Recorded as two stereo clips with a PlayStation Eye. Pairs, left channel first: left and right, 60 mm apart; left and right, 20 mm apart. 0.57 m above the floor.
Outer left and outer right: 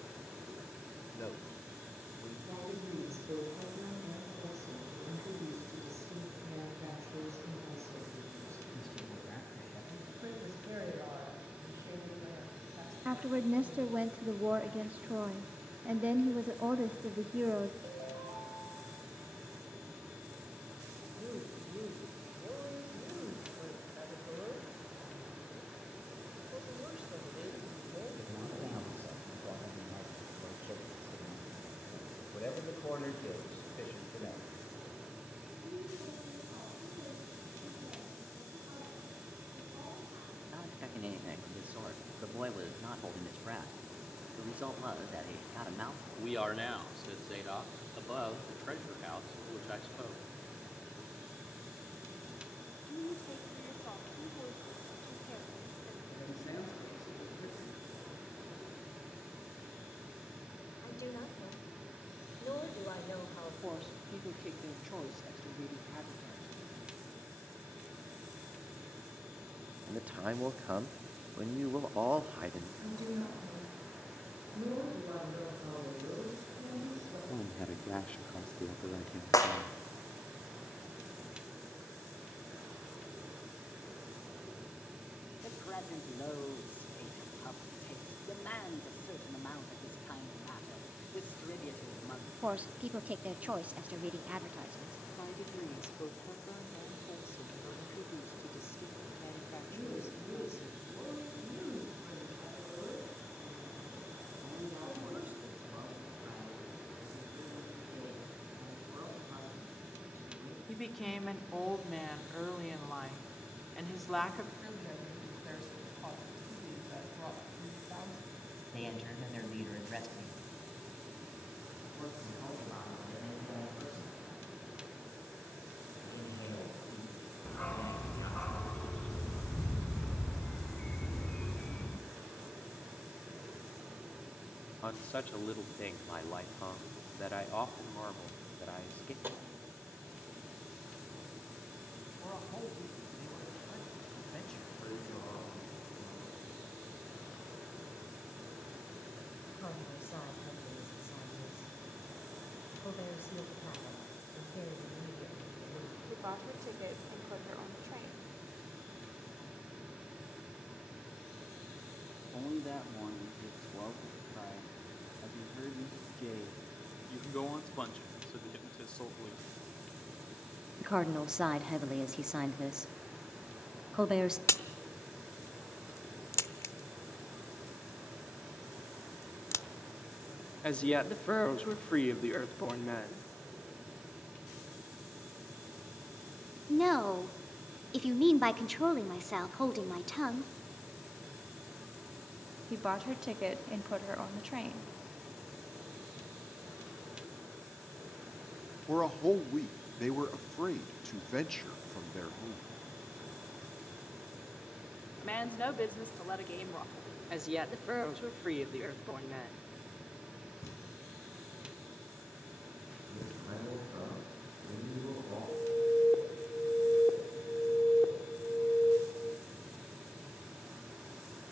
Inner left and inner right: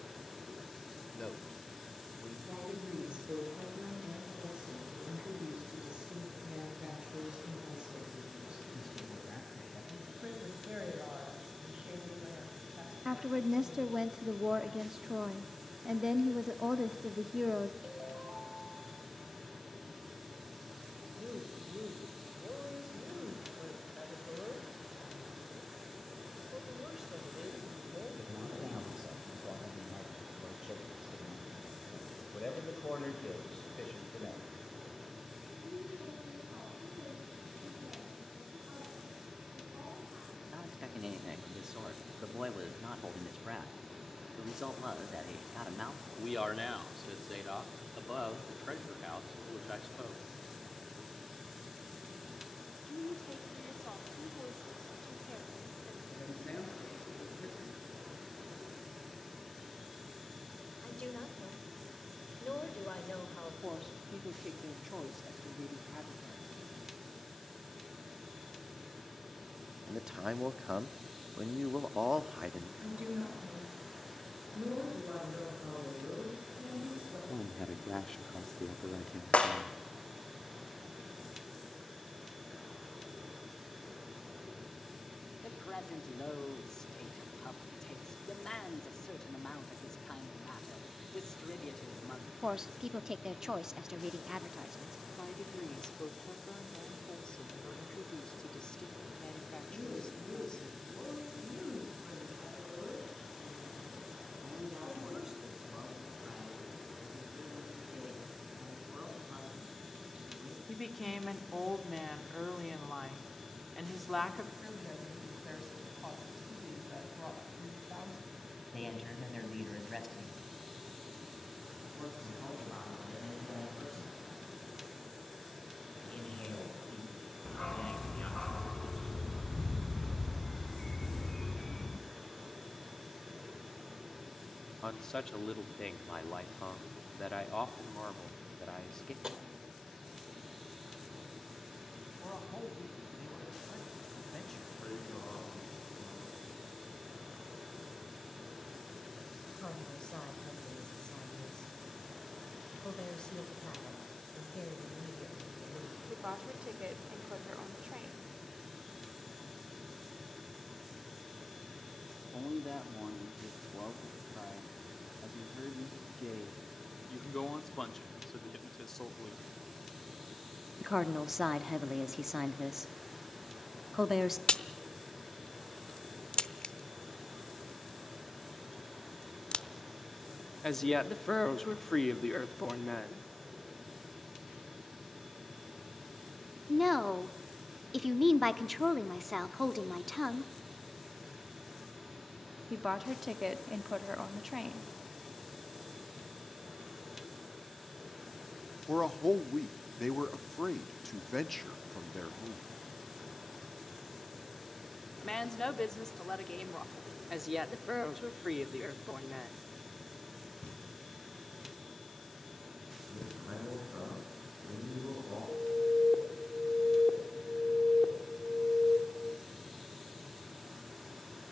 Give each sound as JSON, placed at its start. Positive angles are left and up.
{"t": 1.1, "sound": "a man speaking", "side_deg": 45, "distance_m": 2.5}
{"t": 2.5, "sound": "a woman speaking", "side_deg": -60, "distance_m": 10.0}
{"t": 8.7, "sound": "a man speaking", "side_deg": 5, "distance_m": 4.0}
{"t": 10.1, "sound": "a woman speaking", "side_deg": -65, "distance_m": 4.0}
{"t": 13.1, "sound": "a woman speaking", "side_deg": -25, "distance_m": 0.7}
{"t": 17.8, "sound": "a ringtone", "side_deg": -80, "distance_m": 6.0}
{"t": 21.2, "sound": "a woman speaking", "side_deg": -20, "distance_m": 2.5}
{"t": 28.0, "sound": "a man speaking", "side_deg": -35, "distance_m": 2.5}
{"t": 32.3, "sound": "a man speaking", "side_deg": 25, "distance_m": 2.0}
{"t": 35.6, "sound": "a woman speaking", "side_deg": -75, "distance_m": 8.0}
{"t": 40.5, "sound": "a man speaking", "side_deg": -25, "distance_m": 1.3}
{"t": 46.2, "sound": "a man speaking", "side_deg": -5, "distance_m": 1.2}
{"t": 52.9, "sound": "a woman speaking", "side_deg": 25, "distance_m": 1.6}
{"t": 56.1, "sound": "a man speaking", "side_deg": 85, "distance_m": 9.0}
{"t": 60.8, "sound": "a woman speaking", "side_deg": 60, "distance_m": 2.5}
{"t": 63.6, "sound": "a woman speaking", "side_deg": -5, "distance_m": 1.2}
{"t": 69.9, "sound": "a man speaking", "side_deg": -25, "distance_m": 0.6}
{"t": 72.8, "sound": "a woman speaking", "side_deg": -80, "distance_m": 7.0}
{"t": 77.3, "sound": "a man speaking", "side_deg": 20, "distance_m": 1.0}
{"t": 79.3, "sound": "breaking glass", "side_deg": 80, "distance_m": 3.0}
{"t": 85.4, "sound": "a man speaking", "side_deg": 30, "distance_m": 1.5}
{"t": 92.4, "sound": "a woman speaking", "side_deg": -25, "distance_m": 0.6}
{"t": 95.2, "sound": "a woman speaking", "side_deg": 45, "distance_m": 1.3}
{"t": 99.7, "sound": "a woman speaking", "side_deg": -30, "distance_m": 5.0}
{"t": 104.4, "sound": "a man speaking", "side_deg": -50, "distance_m": 6.0}
{"t": 110.7, "sound": "a woman speaking", "side_deg": 0, "distance_m": 1.5}
{"t": 114.6, "sound": "a woman speaking", "side_deg": -5, "distance_m": 4.0}
{"t": 118.7, "sound": "a man speaking", "side_deg": 5, "distance_m": 4.5}
{"t": 121.9, "sound": "a man speaking", "side_deg": 0, "distance_m": 5.5}
{"t": 126.0, "sound": "a man speaking", "side_deg": 60, "distance_m": 9.0}
{"t": 127.5, "sound": "a dog barking", "side_deg": 25, "distance_m": 2.0}
{"t": 134.8, "sound": "a man speaking", "side_deg": 25, "distance_m": 0.9}
{"t": 139.2, "sound": "tapping", "side_deg": -35, "distance_m": 2.5}
{"t": 142.2, "sound": "a man speaking", "side_deg": 10, "distance_m": 3.0}
{"t": 144.8, "sound": "a man speaking", "side_deg": 65, "distance_m": 8.5}
{"t": 149.5, "sound": "a woman speaking", "side_deg": 45, "distance_m": 2.5}
{"t": 156.1, "sound": "a woman speaking", "side_deg": -60, "distance_m": 1.5}
{"t": 162.3, "sound": "a man speaking", "side_deg": 10, "distance_m": 1.0}
{"t": 167.1, "sound": "a man speaking", "side_deg": 15, "distance_m": 0.9}
{"t": 170.8, "sound": "a woman speaking", "side_deg": -15, "distance_m": 0.9}
{"t": 174.5, "sound": "a crack", "side_deg": 50, "distance_m": 0.8}
{"t": 180.6, "sound": "a woman speaking", "side_deg": 20, "distance_m": 0.9}
{"t": 186.7, "sound": "a woman speaking", "side_deg": 0, "distance_m": 0.8}
{"t": 192.7, "sound": "a woman speaking", "side_deg": -10, "distance_m": 1.0}
{"t": 198.9, "sound": "a man speaking", "side_deg": 10, "distance_m": 0.7}
{"t": 205.2, "sound": "a woman speaking", "side_deg": 25, "distance_m": 1.0}
{"t": 207.3, "sound": "a woman speaking", "side_deg": -10, "distance_m": 0.9}
{"t": 210.6, "sound": "knocking", "side_deg": 55, "distance_m": 5.0}
{"t": 213.1, "sound": "a man speaking", "side_deg": -80, "distance_m": 9.0}
{"t": 215.5, "sound": "an alarm", "side_deg": 10, "distance_m": 2.0}